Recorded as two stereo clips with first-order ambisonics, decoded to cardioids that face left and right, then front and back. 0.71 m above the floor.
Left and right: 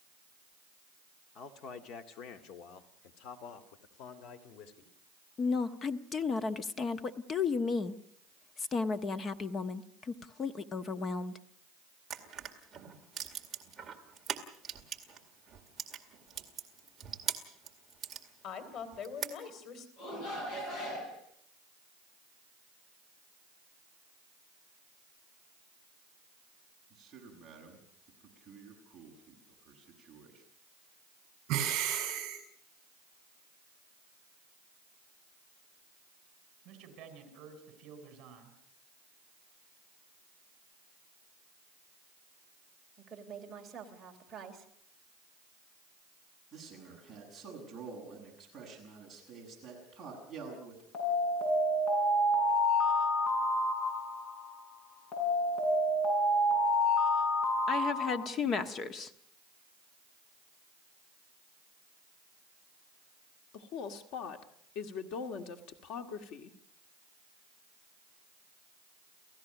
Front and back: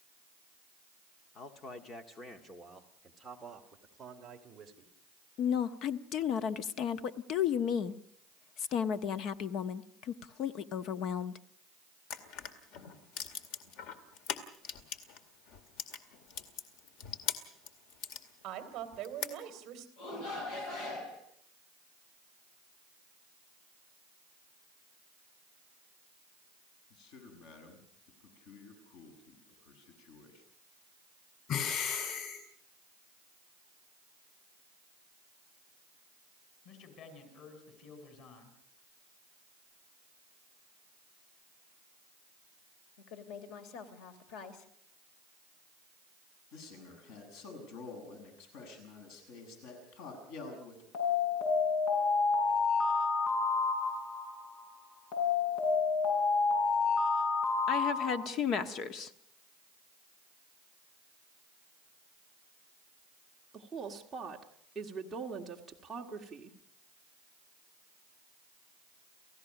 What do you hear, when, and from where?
1.4 s a man speaking: 45° left, 1.7 m; by 4.9 s 110° left, 3 m
5.4 s a woman speaking: 30° left, 0.9 m
12.1 s crushing: 20° right, 2 m
18.4 s a woman speaking: 130° left, 3 m
20.0 s a shout: 45° left, 7.5 m
26.9 s a man speaking: 10° right, 5.5 m
31.5 s breathing: 45° right, 6.5 m
36.6 s a man speaking: 35° right, 6 m
43.0 s a woman speaking: 15° right, 2.5 m
46.5 s a man speaking: 5° right, 7.5 m
50.9 s an alarm: 35° left, 7 m
57.7 s a woman speaking: 40° left, 1.2 m
63.5 s a woman speaking: 100° left, 2.0 m